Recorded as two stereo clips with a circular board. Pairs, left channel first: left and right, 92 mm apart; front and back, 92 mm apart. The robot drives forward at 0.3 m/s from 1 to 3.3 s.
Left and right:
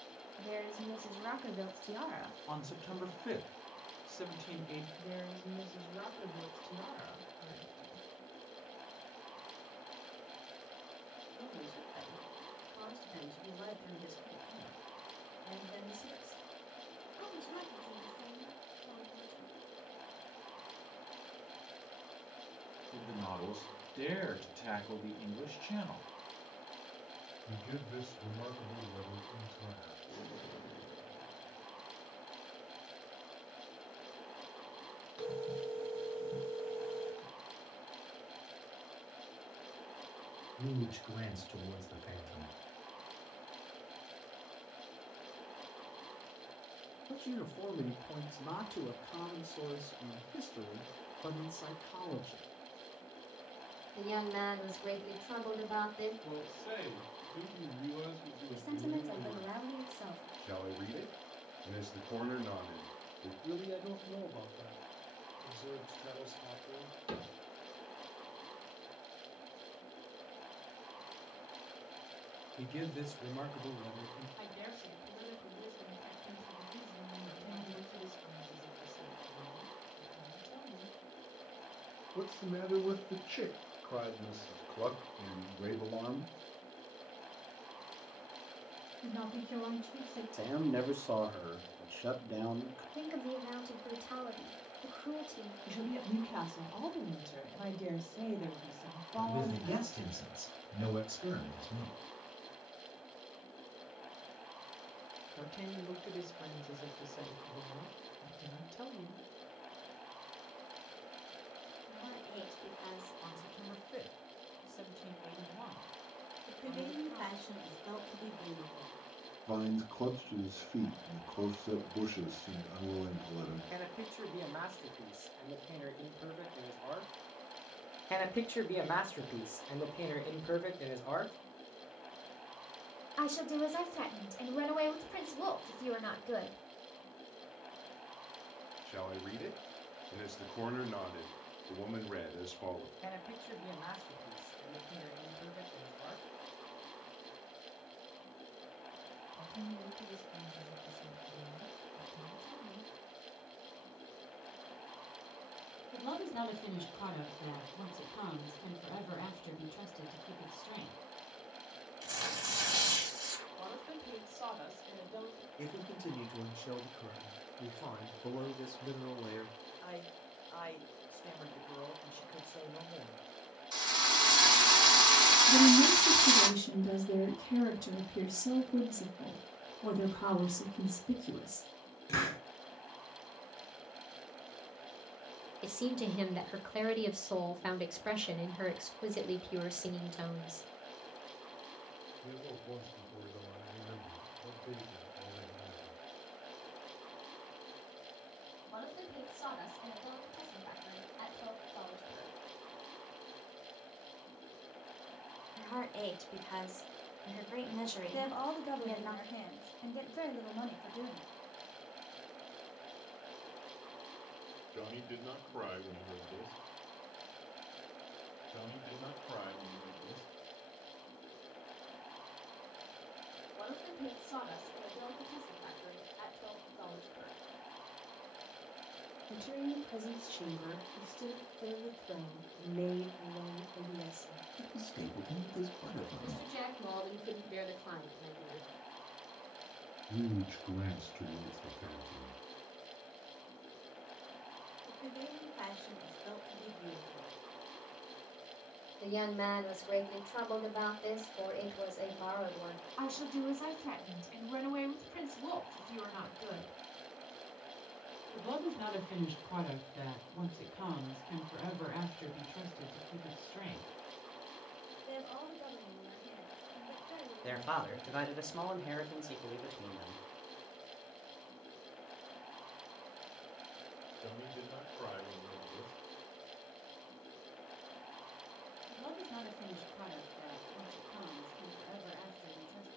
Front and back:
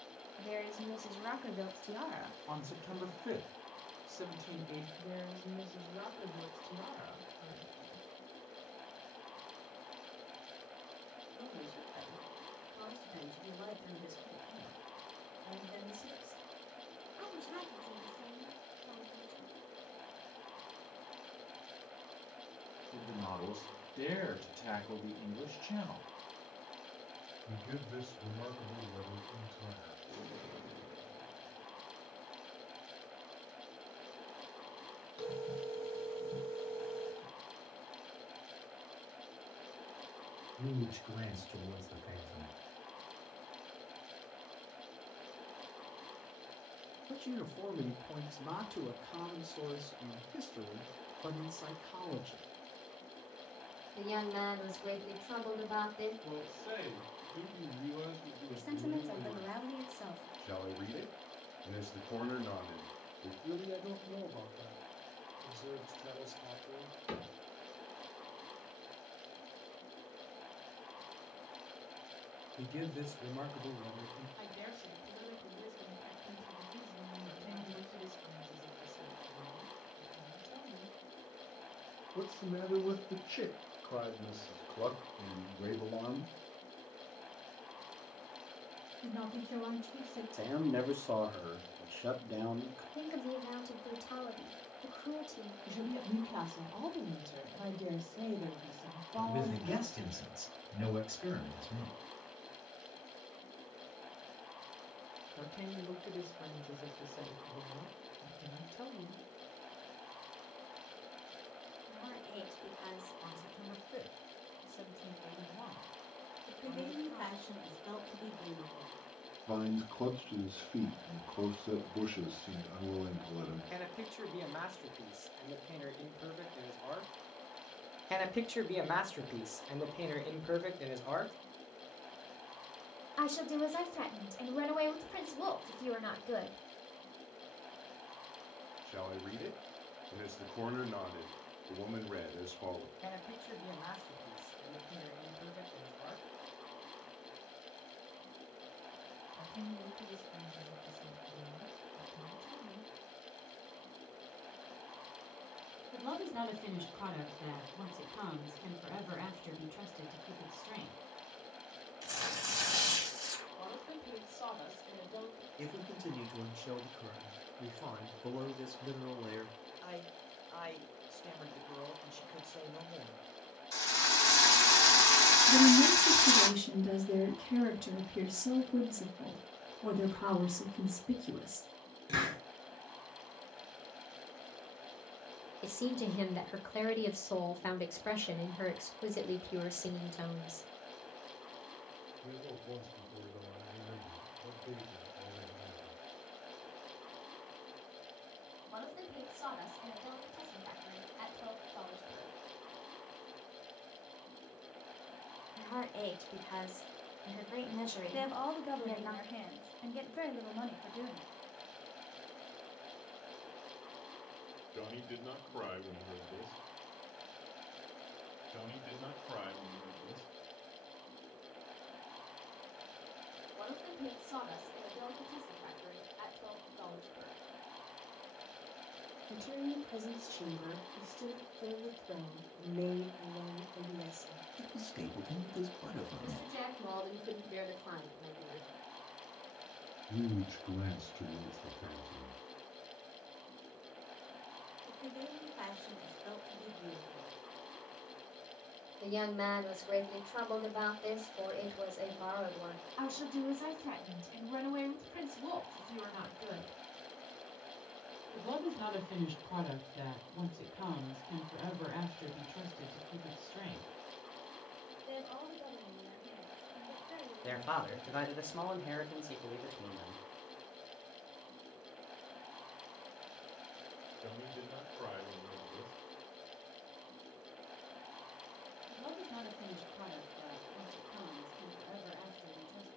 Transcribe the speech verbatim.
There's Missus Rockerbilt's tiara. On September fifth, seventeen eighty. There's Missus Rockerbilt's tiara. Always right. Cost depends if you light through this point. And then the sixth. I was happy to the same. Could the Nautilus dare to tackle the English Channel? We give this remarkable weather entire. Rouge glanced towards the Phantom. Such uniformity points not to a common source in history, but in psychology. The young man was greatly troubled about this. Well, say, do you realize what you were doing? Sentiments are liberality itself. Shall I read it? And as the coroner nodded, with really, I don't know about that, observed Traddles thoughtfully. We give this remarkable letter in... I dare say political wisdom crept into his mind. D'Artagnan looked at his friends as if to say, well, what did I tell you? What's the matter with the chick? Cried Missus Cluck in grave alarm. Did not think your Archie said... Sam never saw her, but shut down... Think of the amount of brutality, the cruelty. We shall be at Newcastle all the winter, and I dare say there will be some fun... With the guest incense, no experiment made. D'Artagnan looked at his friends as if to say, well, what did I tell you? Now I ate because... On September fifth, seventeen eighty-one... The prevailing fashion is felt to be beautiful. Vines clutched at his feet, and the close-set bushes seemed unwilling to let him. Can a picture be a masterpiece, and the painter imperfect in his art? Can a picture be a masterpiece, and the painter imperfect in his art? I shall do as I threatened, and run away with Prince Wolf if you are not good. Shall I read it? And as the coroner nodded, the woman read as follows. Can a picture be a masterpiece, and the painter imperfect in his art? D'Artagnan looked at his friends as if to say, well, what did I tell you? But love is not a finished product that, once it comes, can forever after be trusted to keep its strength. Wallace contains sawdust and a delicate... If we continue to unshell the curtain, we find, below this mineral layer... I... I... stammered the girl, and she could say no more. But in no situation does their character appear so whimsical, or their power so conspicuous. It seemed to him that her clarity of soul found expression in her exquisitely pure singing tones. We awoke once before dawn and remembered, but vaguely, already gone. Wallace contains sawdust in a delicatessen factory at twelve dollars per. Her heart ached because, in her great misery, they have all the government in their hands and get very little money for doing it. Johnny did not cry when he heard this. Johnny did not cry when he heard this. Wallace contains sawdust in a delicatessen factory at twelve dollars per. Entering the presence chamber, he stood in front of the throne and made a low obeisance. It was Stapleton with his butterfly. Mister Jack Maldon couldn't bear the climate, my dear. Rouge glanced towards the Phantom. The prevailing fashion is felt to be beautiful. The young man was greatly troubled about this, for it was a borrowed one. I shall do as I threatened, and run away with Prince Wolf if you are not good. But love is not a finished product that, once it comes, can forever after be trusted to keep its strength. They have all the government in their hands, and get very little... Their father divided a small inheritance equally between them. Johnny did not cry when he heard this. But love is not a finished product that, once it comes, can forever after be trusted.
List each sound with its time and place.
0.4 s a woman speaking: 85° right, 0.6 m; by 2.4 s 150° right, 0.7 m
2.5 s a man speaking: 165° left, 0.6 m; by 4.9 s 175° left, 0.7 m
5.0 s a woman speaking: 170° right, 1.7 m
11.3 s a woman speaking: 165° left, 2 m
17.2 s a woman speaking: 110° left, 1.3 m
22.9 s a man speaking: 10° right, 1.2 m
27.5 s a man speaking: 125° left, 1.9 m
30.1 s an explosion: 120° left, 1.7 m
35.2 s a phone ringing: 170° right, 1.7 m
40.6 s a man speaking: 175° right, 1.3 m
47.1 s a man speaking: 115° left, 0.6 m
54.0 s a woman speaking: 165° right, 1.9 m
56.2 s a man speaking: 150° left, 1.3 m
58.5 s a woman speaking: 95° right, 0.8 m
60.4 s a man speaking: 55° right, 1.2 m
63.4 s a man speaking: 160° right, 0.8 m
67.1 s a cupboard door: 110° right, 0.9 m
72.6 s a man speaking: straight behind, 0.7 m
74.4 s a woman speaking: 145° right, 1.6 m
77.2 s a woman speaking: 130° left, 1.5 m
82.2 s a man speaking: 10° right, 0.7 m
89.0 s a woman speaking: 150° right, 1.0 m
90.3 s a man speaking: 135° right, 0.7 m
93.0 s a woman speaking: 20° right, 0.9 m
95.7 s a woman speaking: 170° right, 0.9 m
99.2 s a man speaking: 100° right, 1.8 m
105.3 s a woman speaking: 20° left, 0.6 m
111.9 s a woman speaking: 115° left, 1.5 m
113.2 s a man speaking: 10° left, 0.6 m
116.5 s a woman speaking: 65° right, 1.3 m
119.5 s a man speaking: 115° right, 0.7 m
123.7 s a man speaking: 100° right, 0.6 m
128.1 s a man speaking: 95° left, 0.6 m
133.2 s a woman speaking: 45° left, 0.6 m
138.8 s a man speaking: 175° left, 0.7 m
143.0 s a man speaking: 25° left, 0.9 m
149.3 s a woman speaking: 110° right, 1.9 m
155.9 s a woman speaking: 115° left, 1.3 m
162.0 s tearing paper: 130° right, 1.4 m
163.6 s a woman speaking: 35° right, 1.2 m
165.6 s a man speaking: 115° left, 0.7 m
169.8 s a man speaking: 70° left, 0.6 m
173.7 s a drill: 55° right, 1.2 m
175.5 s a woman speaking: 105° left, 1.5 m
182.1 s a hiss: 145° left, 0.9 m
185.6 s a woman speaking: 20° right, 0.6 m
192.2 s a man speaking: 160° left, 1.9 m
198.7 s a woman speaking: 125° left, 1.9 m
205.6 s a woman speaking: 15° left, 0.6 m
208.1 s a woman speaking: 65° left, 0.7 m
214.7 s a man speaking: 65° right, 0.7 m
218.5 s a man speaking: 105° left, 1.0 m
223.6 s a woman speaking: 145° left, 1.0 m
229.3 s a woman speaking: 155° right, 1.0 m
234.6 s a man speaking: 90° left, 0.8 m
236.2 s a woman speaking: 170° left, 1.3 m
240.1 s a man speaking: 25° right, 1.7 m
244.9 s a woman speaking: 140° left, 1.1 m
249.0 s a woman speaking: 150° left, 1.7 m
253.0 s a woman speaking: 170° left, 2.5 m
258.3 s a woman speaking: 165° left, 2 m
265.1 s a woman speaking: 160° left, 1.9 m
267.4 s a man speaking: 30° left, 0.6 m
274.2 s a man speaking: 165° left, 1.8 m
278.9 s a woman speaking: 150° right, 0.9 m